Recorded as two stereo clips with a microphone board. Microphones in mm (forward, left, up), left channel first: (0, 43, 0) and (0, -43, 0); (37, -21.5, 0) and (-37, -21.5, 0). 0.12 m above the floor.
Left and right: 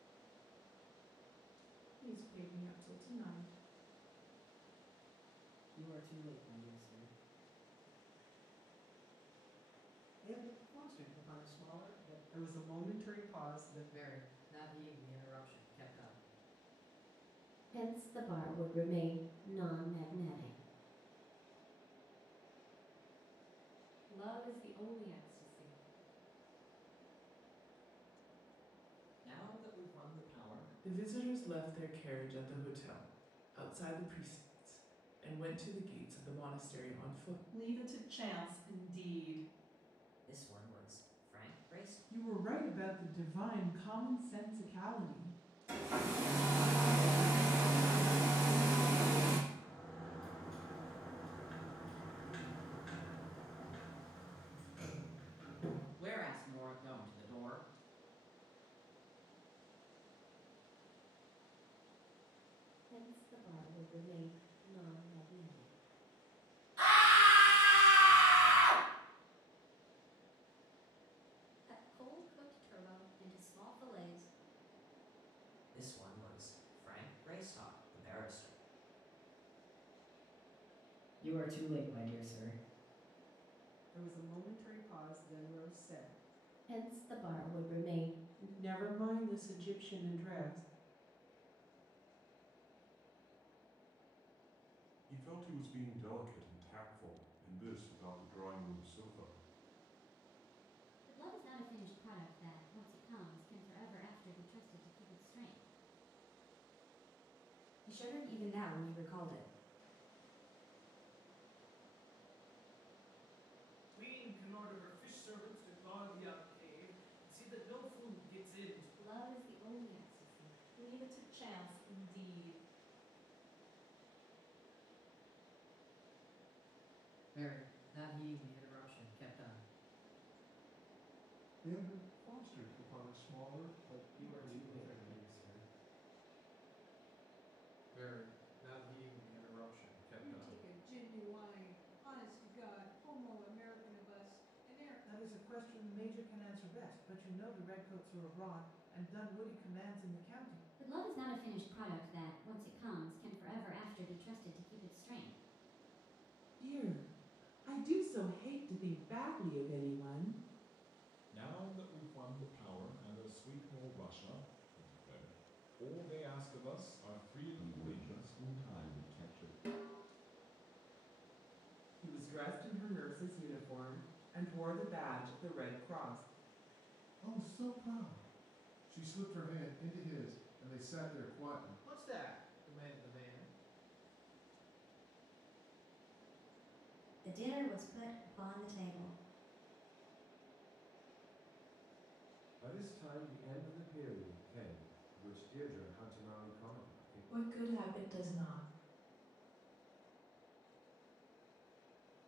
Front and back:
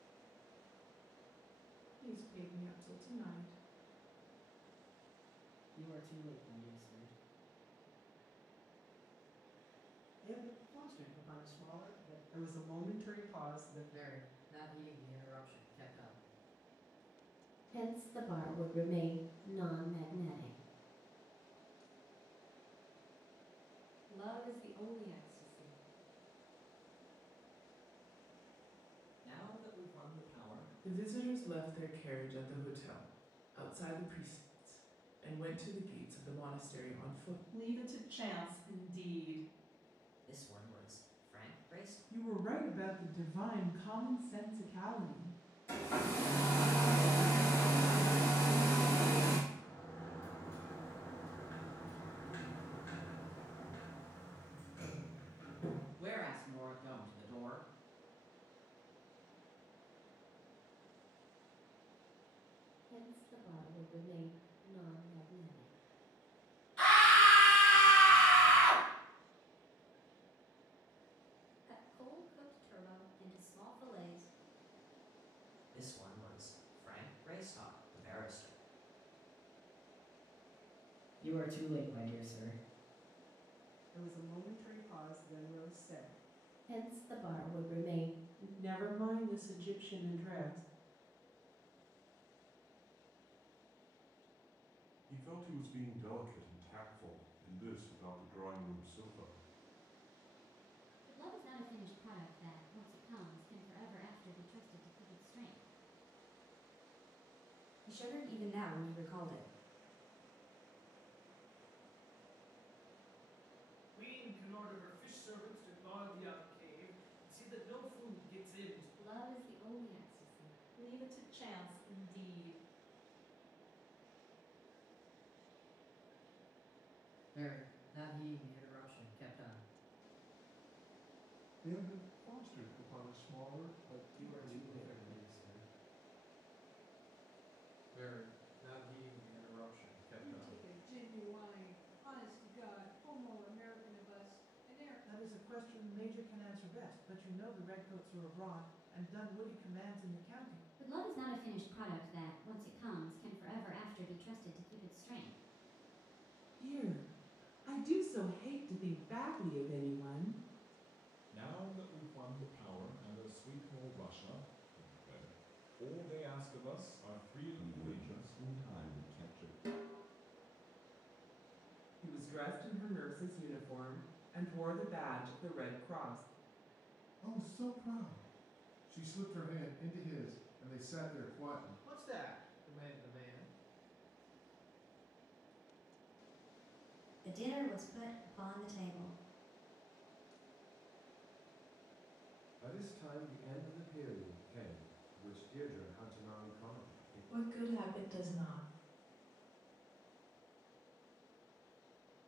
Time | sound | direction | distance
2.0 | a woman speaking | 135° right | 1.5 m
5.8 | a man speaking | 85° right | 1.5 m
10.2 | a man speaking | 55° left | 1.3 m
12.3 | a woman speaking | 140° right | 1.2 m
13.9 | a man speaking | 125° left | 1.7 m
17.7 | a woman speaking | 35° left | 1.4 m
24.1 | a woman speaking | 95° left | 1.1 m
29.2 | a man speaking | 10° left | 1.5 m
30.8 | a woman speaking | 10° left | 1.2 m
37.5 | a woman speaking | 160° right | 1.6 m
40.3 | a man speaking | 85° right | 1.7 m
42.1 | a woman speaking | 15° left | 1.9 m
45.7 | a hair dryer | 40° right | 0.9 m
49.5 | a sliding door | 10° left | 0.5 m
56.0 | a woman speaking | 170° right | 1.2 m
62.9 | a woman speaking | 25° right | 1.4 m
66.8 | a scream | 70° right | 1.9 m
71.7 | a woman speaking | straight ahead | 1.2 m
75.7 | a man speaking | 125° right | 1.5 m
81.2 | a man speaking | straight ahead | 1.8 m
83.9 | a woman speaking | 45° right | 1.1 m
86.7 | a woman speaking | 165° left | 1.3 m
88.6 | a woman speaking | 165° left | 1.2 m
95.1 | a man speaking | 175° right | 1.4 m
101.1 | a woman speaking | 125° left | 1.6 m
107.9 | a woman speaking | 95° left | 1.1 m
114.0 | a man speaking | 130° right | 1.8 m
119.0 | a woman speaking | 90° right | 1.8 m
120.8 | a woman speaking | 70° right | 1.4 m
127.3 | a man speaking | 35° left | 1.2 m
131.6 | a man speaking | 40° right | 1.2 m
134.2 | a man speaking | 110° right | 1.8 m
137.9 | a man speaking | 170° right | 1.1 m
140.2 | a woman speaking | 15° left | 1.5 m
145.1 | a woman speaking | 120° left | 1.6 m
150.8 | a woman speaking | 55° right | 1.4 m
156.6 | a woman speaking | 85° right | 1.3 m
161.3 | a man speaking | 145° left | 1.2 m
167.6 | a man speaking | 145° left | 1.6 m
169.7 | a snare drum | 155° right | 0.7 m
172.0 | a woman speaking | 60° right | 2.0 m
177.2 | a man speaking | 55° right | 1.9 m
181.8 | a man speaking | 150° left | 1.0 m
187.2 | a woman speaking | 90° right | 1.4 m
192.6 | a man speaking | 80° right | 1.6 m
197.3 | a woman speaking | 130° right | 1.3 m